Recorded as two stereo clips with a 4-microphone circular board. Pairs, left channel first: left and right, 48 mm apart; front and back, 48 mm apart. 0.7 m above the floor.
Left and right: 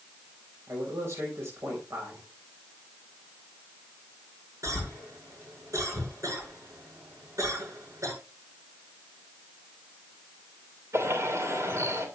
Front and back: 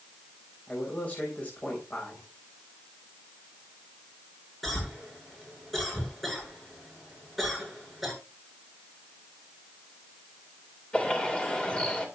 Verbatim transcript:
I will illustrate this point by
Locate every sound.
0.7 s a man speaking: 55° right, 4.5 m
4.6 s a cough: 85° right, 8 m
10.9 s a bird: 65° right, 2.5 m